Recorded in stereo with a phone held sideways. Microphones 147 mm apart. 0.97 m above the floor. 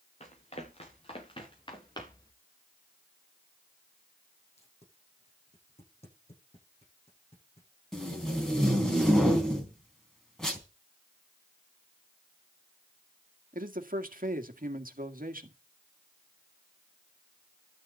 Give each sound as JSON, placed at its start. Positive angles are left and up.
{"t": 0.2, "sound": "running footsteps", "side_deg": 45, "distance_m": 5.0}
{"t": 4.6, "sound": "tape being pulled", "side_deg": 45, "distance_m": 7.5}
{"t": 7.9, "sound": "tape being pulled", "side_deg": 5, "distance_m": 4.0}
{"t": 13.5, "sound": "a man speaking", "side_deg": -70, "distance_m": 1.8}